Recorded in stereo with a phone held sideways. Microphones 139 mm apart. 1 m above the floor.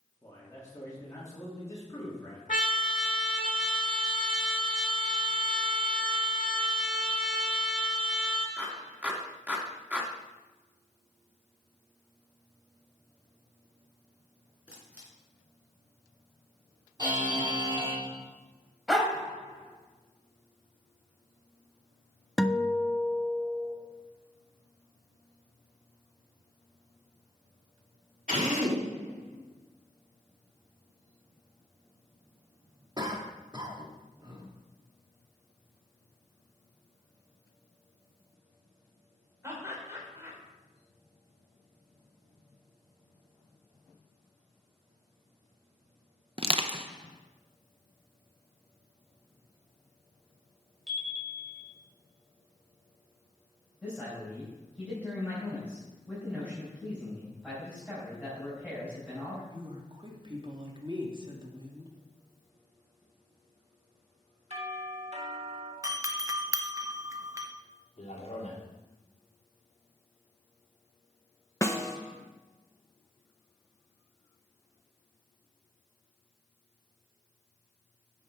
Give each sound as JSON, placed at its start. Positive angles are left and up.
{"t": 0.2, "sound": "a man speaking", "side_deg": 25, "distance_m": 2.5}
{"t": 2.5, "sound": "a trumpet", "side_deg": 65, "distance_m": 1.2}
{"t": 8.6, "sound": "a clap", "side_deg": -10, "distance_m": 1.4}
{"t": 14.7, "sound": "a camera shutter", "side_deg": -10, "distance_m": 3.5}
{"t": 17.0, "sound": "a buzzer", "side_deg": -35, "distance_m": 4.0}
{"t": 18.9, "sound": "a dog barking", "side_deg": 0, "distance_m": 2.5}
{"t": 22.4, "sound": "a guitar", "side_deg": 0, "distance_m": 1.1}
{"t": 28.3, "sound": "a drill", "side_deg": -70, "distance_m": 3.0}
{"t": 33.0, "sound": "a cough", "side_deg": -30, "distance_m": 1.7}
{"t": 39.4, "sound": "laughter", "side_deg": -20, "distance_m": 3.5}
{"t": 46.4, "sound": "crushing", "side_deg": -40, "distance_m": 0.6}
{"t": 50.9, "sound": "a chime", "side_deg": 5, "distance_m": 2.0}
{"t": 53.8, "sound": "a man speaking", "side_deg": 0, "distance_m": 4.5}
{"t": 59.5, "sound": "a woman speaking", "side_deg": -35, "distance_m": 1.7}
{"t": 64.5, "sound": "a doorbell", "side_deg": -50, "distance_m": 3.0}
{"t": 65.8, "sound": "a doorbell", "side_deg": -20, "distance_m": 0.9}
{"t": 68.0, "sound": "a man speaking", "side_deg": 50, "distance_m": 3.0}
{"t": 71.6, "sound": "a snare drum", "side_deg": 20, "distance_m": 1.1}